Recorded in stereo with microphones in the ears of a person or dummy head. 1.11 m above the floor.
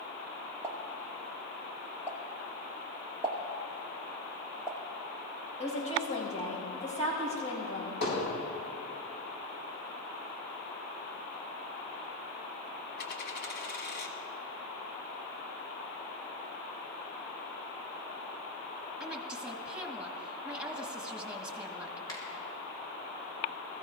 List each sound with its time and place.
0.6 s a pop: 15° right (ahead or behind), 1.1 m
5.6 s a woman speaking: 35° left (ahead or behind), 5.5 m
8.0 s hammering: 65° left (ahead or behind), 4.5 m
13.0 s a dropped coin: 50° left (ahead or behind), 1.5 m
19.0 s a woman speaking: 5° right (ahead or behind), 1.2 m
22.1 s a finger snap: 20° left (ahead or behind), 2 m